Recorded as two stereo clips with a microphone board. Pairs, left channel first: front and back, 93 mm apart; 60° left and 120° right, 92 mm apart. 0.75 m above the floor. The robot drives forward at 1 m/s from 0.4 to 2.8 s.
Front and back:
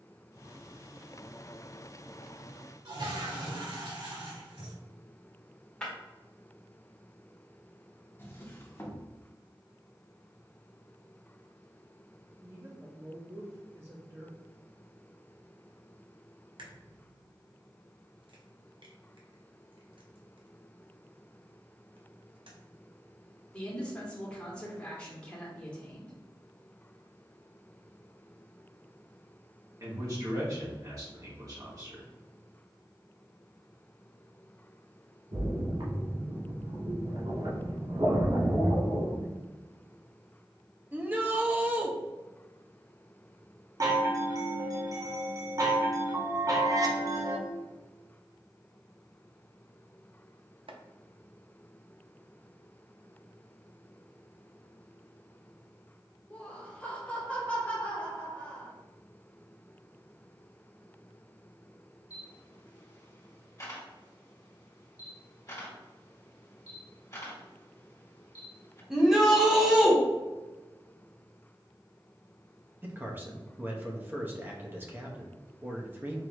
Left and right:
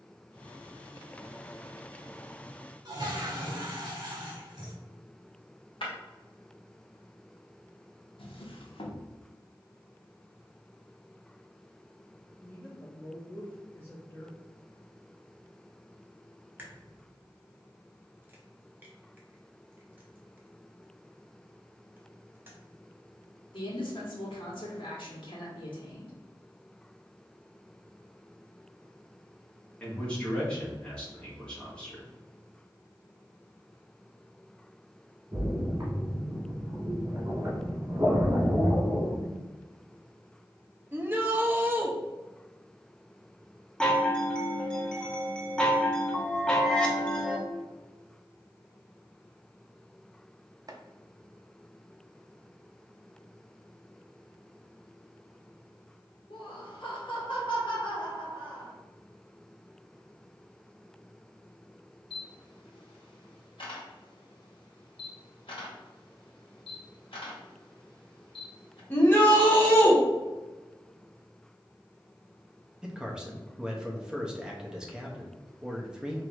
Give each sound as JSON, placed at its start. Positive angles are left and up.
{"t": 2.9, "sound": "a toilet flushing", "azimuth_deg": -160, "distance_m": 1.6}
{"t": 5.8, "sound": "breaking glass", "azimuth_deg": 80, "distance_m": 1.3}
{"t": 8.2, "sound": "a drawer", "azimuth_deg": 65, "distance_m": 0.7}
{"t": 12.4, "sound": "a woman speaking", "azimuth_deg": 125, "distance_m": 0.8}
{"t": 16.6, "sound": "a crack", "azimuth_deg": 175, "distance_m": 0.8}
{"t": 23.5, "sound": "a man speaking", "azimuth_deg": 75, "distance_m": 1.7}
{"t": 29.8, "sound": "a man speaking", "azimuth_deg": 140, "distance_m": 1.7}
{"t": 35.3, "sound": "a splash", "azimuth_deg": -175, "distance_m": 1.5}
{"t": 40.9, "sound": "a shout", "azimuth_deg": -140, "distance_m": 0.7}
{"t": 43.8, "sound": "a chime", "azimuth_deg": 140, "distance_m": 0.7}
{"t": 50.7, "sound": "chopping", "azimuth_deg": -165, "distance_m": 0.5}
{"t": 56.3, "sound": "laughter", "azimuth_deg": 75, "distance_m": 1.5}
{"t": 62.1, "sound": "a camera shutter", "azimuth_deg": 55, "distance_m": 1.6}
{"t": 68.9, "sound": "a shout", "azimuth_deg": 105, "distance_m": 0.9}
{"t": 72.8, "sound": "a man speaking", "azimuth_deg": 175, "distance_m": 0.7}